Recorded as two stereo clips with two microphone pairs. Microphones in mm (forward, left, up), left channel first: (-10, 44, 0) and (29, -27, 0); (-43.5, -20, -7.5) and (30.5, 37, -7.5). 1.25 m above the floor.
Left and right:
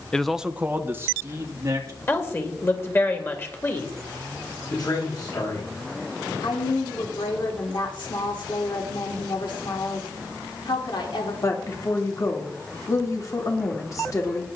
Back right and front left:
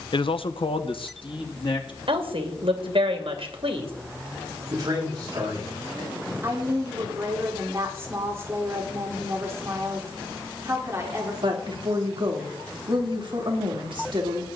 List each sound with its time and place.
0.1 s a man speaking: 165° right, 0.7 m; by 2.0 s 110° right, 3 m
2.1 s a woman speaking: 55° left, 2.5 m
4.7 s a man speaking: 85° left, 6.5 m
6.4 s a woman speaking: 100° left, 4 m
11.4 s a woman speaking: 70° left, 3 m